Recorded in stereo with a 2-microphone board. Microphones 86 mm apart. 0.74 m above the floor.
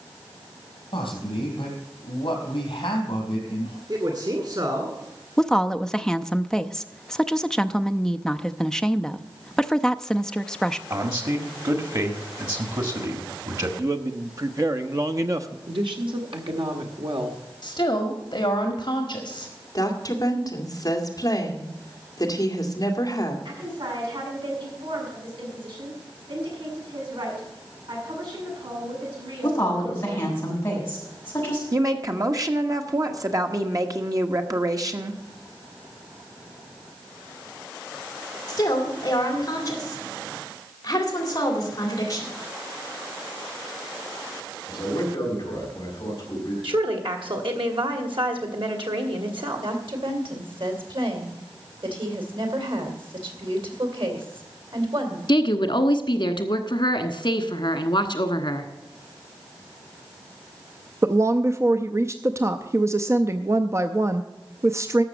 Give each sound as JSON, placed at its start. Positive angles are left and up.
{"t": 0.9, "sound": "a man speaking", "side_deg": 75, "distance_m": 4.5}
{"t": 3.9, "sound": "a man speaking", "side_deg": -55, "distance_m": 2.0}
{"t": 5.4, "sound": "a woman speaking", "side_deg": 5, "distance_m": 0.5}
{"t": 10.9, "sound": "a man speaking", "side_deg": -50, "distance_m": 1.7}
{"t": 13.8, "sound": "a man speaking", "side_deg": -40, "distance_m": 0.9}
{"t": 15.7, "sound": "a woman speaking", "side_deg": -70, "distance_m": 1.7}
{"t": 17.6, "sound": "a woman speaking", "side_deg": 60, "distance_m": 1.6}
{"t": 19.8, "sound": "a woman speaking", "side_deg": 45, "distance_m": 2.0}
{"t": 23.4, "sound": "a woman speaking", "side_deg": -85, "distance_m": 7.5}
{"t": 29.4, "sound": "a woman speaking", "side_deg": 30, "distance_m": 6.0}
{"t": 31.7, "sound": "a woman speaking", "side_deg": -40, "distance_m": 1.2}
{"t": 38.5, "sound": "a woman speaking", "side_deg": 40, "distance_m": 3.5}
{"t": 44.7, "sound": "a man speaking", "side_deg": 40, "distance_m": 6.0}
{"t": 46.6, "sound": "a woman speaking", "side_deg": -80, "distance_m": 2.5}
{"t": 49.6, "sound": "a woman speaking", "side_deg": -75, "distance_m": 3.0}
{"t": 55.3, "sound": "a woman speaking", "side_deg": 65, "distance_m": 1.3}
{"t": 61.0, "sound": "a woman speaking", "side_deg": -30, "distance_m": 0.6}